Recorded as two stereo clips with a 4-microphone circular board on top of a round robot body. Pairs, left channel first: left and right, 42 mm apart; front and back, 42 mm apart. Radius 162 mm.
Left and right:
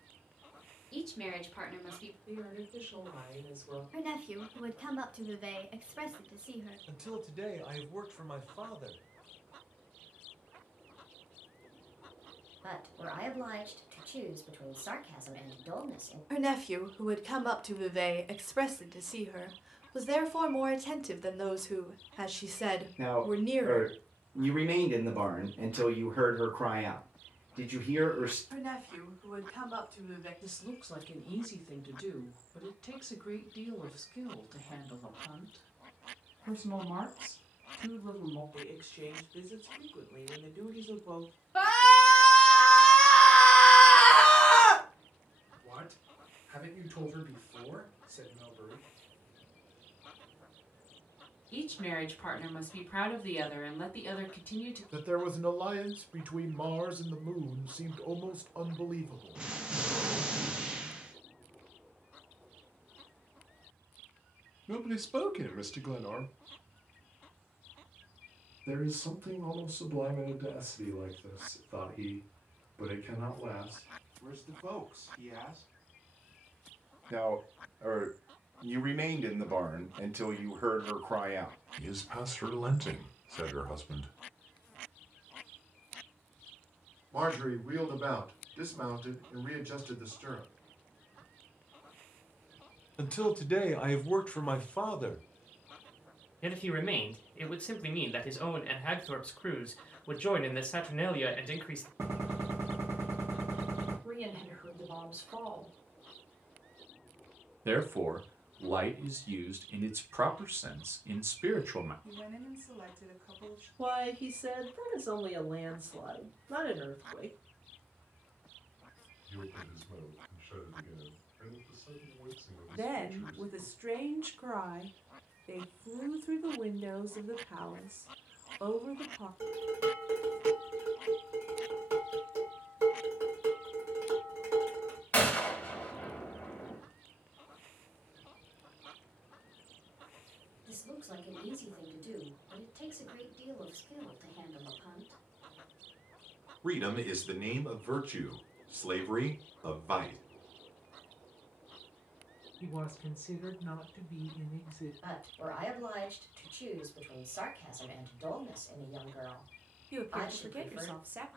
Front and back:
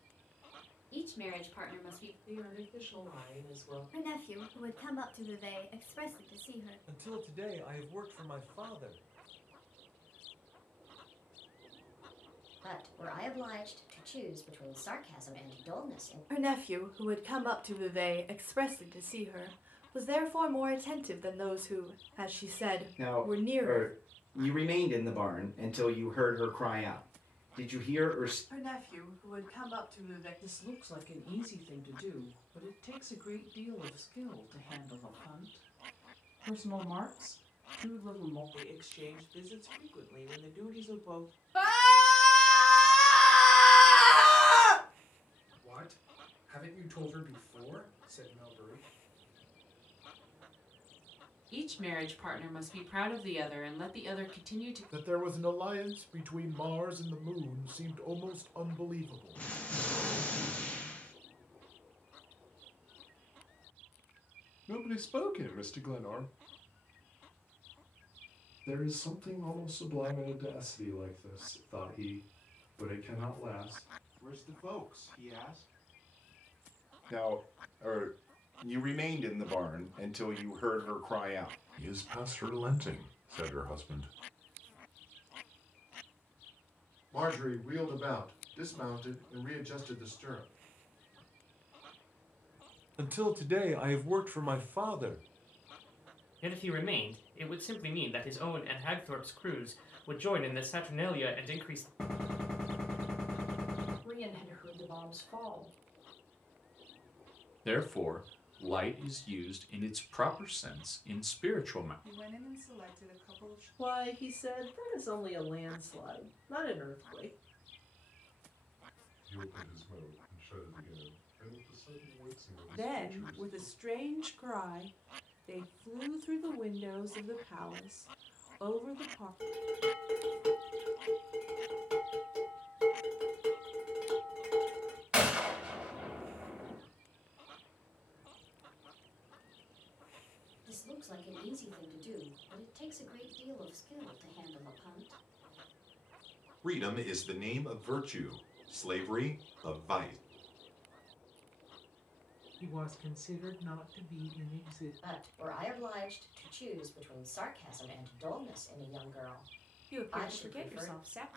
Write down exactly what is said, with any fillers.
Each marriage partner must be... The artificial line is well... Her nephew, who had come up to Vevey expressly to see her. Until today, I have worked for my father. But were I obliged to choose between sarcasm and dullness in... Her nephew, who had come up to Vevey expressly to see her, was therefore more attentive than those who, as she said, now, were nearer. Er, you remained in the barn until you heard her cry out. Did you hear or... Her nephew, who had come up to Vevey... This looks like an easy thing to do, but it takes a great deal of skill to handle a hunt. Personal marks? Two little multi exchange visits frequently when the duties of both... Ah! What? Haven't you told her before? Said Milbury. Each marriage partner must be proud of the other and let the other continue to... That there was an alliance between Mars and the Moon seemed almost unbelievable. Nobody's spoken, Mister Glenarm. There is something almost sublime in audacity like this, thought he, but it cannot last. Where's the folks? He asked. Now, er... You remained in the barn until you heard her cry out. He is past her relenting, said her husband. Marjorie wheeled about, dismounted, and readjusted the stirrup. Until today, I have worked for my father. Yet if he remained, it would simply mean that his own and Hagthorpe's crews would join in the Saturnalia and increase... Rian had heard the bombs fall. Therefore, light is used in its proper sense in spiritual matter. He went in and selected a couple of... Why, he said, that is only a landslide, not an earthquake. He opened his mouth and shut it again, and with the sudden wincing of his Then, features, with a strange cry, they flew through the windows of the palace, over the park. This looks like an easy thing to do, but it takes a great deal of skill to handle a punt. Freedom is the name of virtue, slavery of vice. He was considered not to be in existence. But were I obliged to choose between sarcasm and dullness in a young girl, you appear to forget yourself, Sap.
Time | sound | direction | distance
0.9 | a woman speaking | 15° left | 1.2 m
2.3 | a woman speaking | 60° right | 1.7 m
3.9 | a woman speaking | 30° right | 0.7 m
6.9 | a man speaking | 160° right | 0.7 m
12.6 | a woman speaking | 70° right | 1.0 m
16.3 | a woman speaking | 175° right | 0.6 m
23.0 | a man speaking | 65° right | 1.2 m
28.5 | a woman speaking | 65° right | 1.8 m
30.4 | a woman speaking | 15° left | 1.4 m
36.5 | a woman speaking | 125° right | 1.2 m
38.5 | a woman speaking | 90° right | 1.4 m
41.5 | a shout | 60° left | 0.9 m
45.6 | a man speaking | 85° right | 1.3 m
51.5 | a woman speaking | 95° left | 1.1 m
54.9 | a man speaking | 140° right | 0.6 m
59.4 | an explosion | 35° right | 0.8 m
64.7 | a man speaking | 10° right | 0.7 m
68.7 | a man speaking | 65° right | 1.3 m
74.2 | a man speaking | 55° right | 1.8 m
77.1 | a man speaking | 90° right | 0.8 m
81.8 | a man speaking | 170° right | 0.6 m
87.1 | a man speaking | 65° right | 1.7 m
93.0 | a man speaking | 145° left | 0.5 m
96.4 | a man speaking | 35° left | 0.9 m
102.0 | a gunshot | 80° right | 0.7 m
104.0 | a woman speaking | 55° right | 1.5 m
107.7 | a man speaking | 85° right | 0.7 m
112.0 | a woman speaking | 120° right | 1.3 m
113.8 | a woman speaking | 45° right | 1.0 m
119.2 | a man speaking | 55° right | 1.8 m
122.7 | a woman speaking | 105° right | 0.6 m
129.4 | dishes clattering | 100° right | 1.2 m
135.1 | a gunshot | 120° left | 1.0 m
140.7 | a woman speaking | 100° right | 1.6 m
146.6 | a man speaking | 110° right | 0.8 m
152.6 | a woman speaking | 70° left | 0.8 m
155.0 | a woman speaking | 70° right | 1.7 m
159.9 | a woman speaking | 125° right | 0.6 m